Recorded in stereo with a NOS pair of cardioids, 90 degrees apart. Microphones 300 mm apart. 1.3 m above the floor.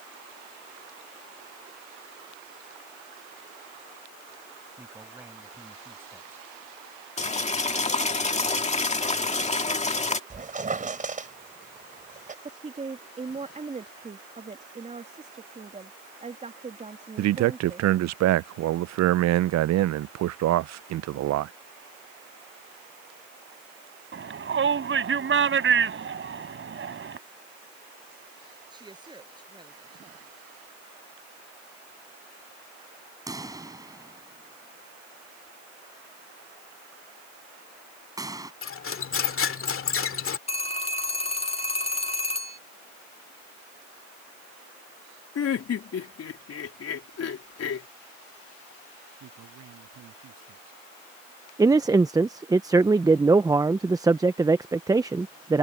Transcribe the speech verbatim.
Nico ran within a few steps. But he gave a more eminent proof of it in our sister kingdom, as Doctor Johnson... The detective turned his back while the fair man got in and pushed off into the lot. Oh, the humanities! She asserts rather than In this instance, it certainly did no harm to the subject of expectation that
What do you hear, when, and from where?
4.8 s a man speaking: 5° right
7.2 s boiling: 25° left
10.3 s a squeak: 25° right
12.4 s a woman speaking: 25° right
17.2 s a man speaking: 65° right
24.1 s a shout: 40° right
28.7 s a woman speaking: 15° right
33.3 s a pop: 10° right
38.6 s cutlery clinking: 45° left
40.5 s a phone ringing: 20° left
45.4 s laughter: 55° left
49.2 s a man speaking: 60° right
51.6 s a man speaking: 10° right